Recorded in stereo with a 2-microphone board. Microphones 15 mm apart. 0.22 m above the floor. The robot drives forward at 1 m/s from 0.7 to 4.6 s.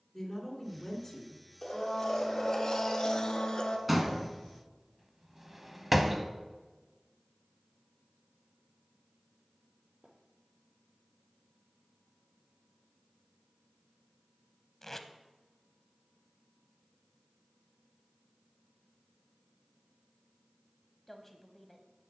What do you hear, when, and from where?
0.1 s a woman speaking: 15° left (ahead or behind), 2.5 m
1.6 s a blender: 20° left (ahead or behind), 3 m; by 3.8 s 60° left (ahead or behind), 1.2 m
3.9 s a door slam: 10° right (ahead or behind), 1.4 m; by 6.3 s 15° right (ahead or behind), 0.9 m
10.0 s a splash: 70° right (ahead or behind), 3 m
14.8 s tape being pulled: 20° left (ahead or behind), 0.8 m
21.1 s a woman speaking: 15° left (ahead or behind), 1.1 m